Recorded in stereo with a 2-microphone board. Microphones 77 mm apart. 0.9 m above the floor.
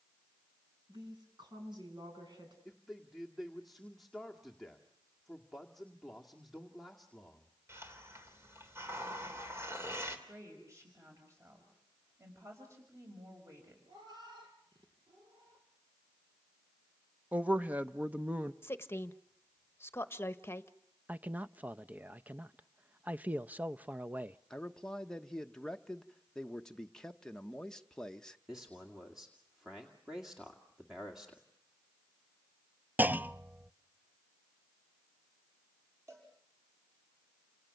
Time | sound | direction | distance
0.9 | a woman speaking | 80° right | 9.5 m
2.6 | a man speaking | 5° left (ahead or behind) | 1.8 m
7.7 | a hiss | 35° right (ahead or behind) | 3 m
10.3 | a woman speaking | 45° right (ahead or behind) | 5.5 m
13.9 | a cat meowing | 70° right (ahead or behind) | 4.5 m
17.3 | a woman speaking | 20° right (ahead or behind) | 0.8 m
18.6 | a woman speaking | 30° left (ahead or behind) | 1.1 m
21.1 | a man speaking | 20° right (ahead or behind) | 0.5 m
24.5 | a man speaking | 10° left (ahead or behind) | 1.0 m
28.5 | a man speaking | 5° right (ahead or behind) | 2 m
33.0 | a clunk | 25° right (ahead or behind) | 0.5 m
36.1 | a cowbell | 40° right (ahead or behind) | 6 m